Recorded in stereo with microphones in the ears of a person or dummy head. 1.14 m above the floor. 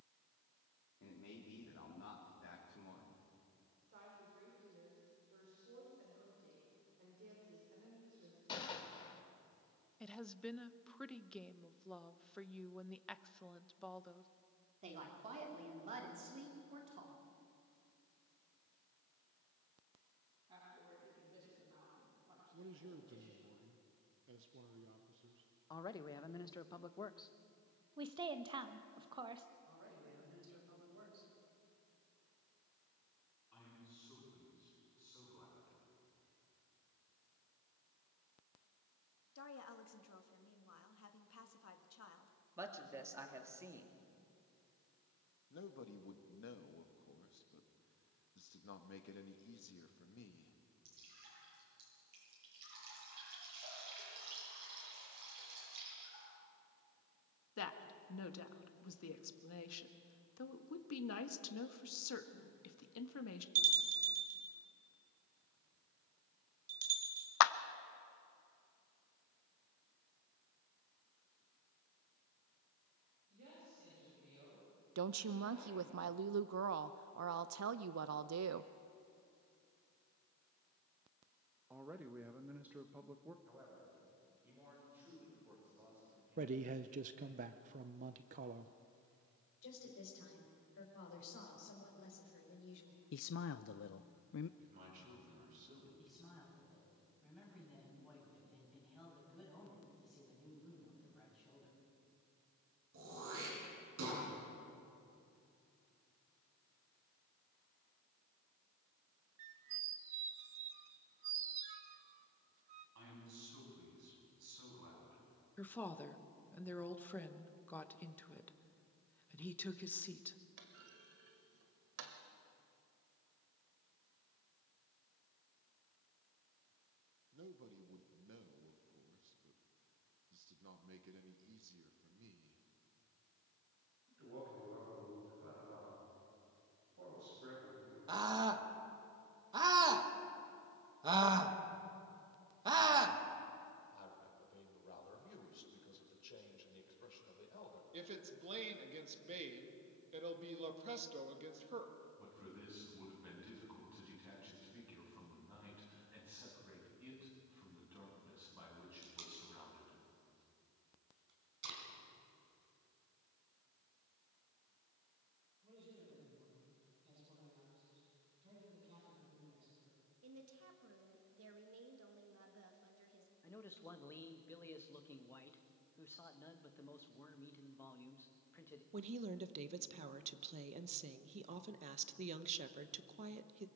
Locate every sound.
1.0 s a man speaking: 70° left (ahead or behind), 2.5 m
3.8 s a woman speaking: 45° right (ahead or behind), 4 m
8.5 s a gunshot: 25° left (ahead or behind), 2.0 m
10.0 s a woman speaking: centre (ahead or behind), 0.6 m
14.8 s a woman speaking: 35° right (ahead or behind), 2.5 m
20.5 s a woman speaking: 30° right (ahead or behind), 7.5 m
22.5 s a man speaking: 55° right (ahead or behind), 0.8 m
25.7 s a man speaking: 25° left (ahead or behind), 0.7 m
28.0 s a woman speaking: 20° right (ahead or behind), 1.1 m
29.7 s a man speaking: 75° right (ahead or behind), 6.5 m
33.5 s a man speaking: 10° left (ahead or behind), 9.5 m
39.4 s a woman speaking: 80° left, 1.7 m
42.6 s a woman speaking: 20° right (ahead or behind), 1.7 m
45.5 s a man speaking: 65° left (ahead or behind), 1.3 m
50.9 s dripping: 55° right (ahead or behind), 9.5 m
57.6 s a woman speaking: 80° left, 1.4 m
63.5 s a bell: 50° right (ahead or behind), 3 m
67.4 s a clap: 70° left (ahead or behind), 0.6 m
73.3 s a woman speaking: 45° right (ahead or behind), 7 m
75.0 s a woman speaking: 75° right (ahead or behind), 0.5 m
81.7 s a man speaking: 15° right (ahead or behind), 0.7 m
83.5 s a man speaking: 5° right (ahead or behind), 5 m
86.4 s a man speaking: 45° right (ahead or behind), 0.5 m
89.6 s a woman speaking: 70° left (ahead or behind), 5 m
93.1 s a man speaking: 65° left (ahead or behind), 0.5 m
94.6 s a man speaking: 50° right (ahead or behind), 8 m
96.0 s a man speaking: 5° left (ahead or behind), 8.5 m
102.9 s throat clearing: 80° right, 9.5 m
109.4 s a squeak: 40° right (ahead or behind), 0.6 m
113.0 s a man speaking: 70° right (ahead or behind), 9 m
115.6 s a woman speaking: 10° left (ahead or behind), 1.1 m
120.6 s a clunk: 60° right (ahead or behind), 1.6 m
127.3 s a man speaking: 55° right (ahead or behind), 0.9 m
134.1 s a man speaking: 80° right, 7.5 m
138.1 s a scream: 25° right (ahead or behind), 1.2 m
143.9 s a man speaking: 50° left (ahead or behind), 4.5 m
147.9 s a woman speaking: 40° right (ahead or behind), 1.7 m
152.2 s a man speaking: 5° right (ahead or behind), 8.5 m
159.0 s tape being pulled: 70° right (ahead or behind), 5 m
165.6 s a man speaking: 40° right (ahead or behind), 9.5 m
170.2 s a woman speaking: 75° right (ahead or behind), 1.7 m
173.4 s a man speaking: 20° left (ahead or behind), 1.5 m
178.9 s a woman speaking: 40° right (ahead or behind), 0.8 m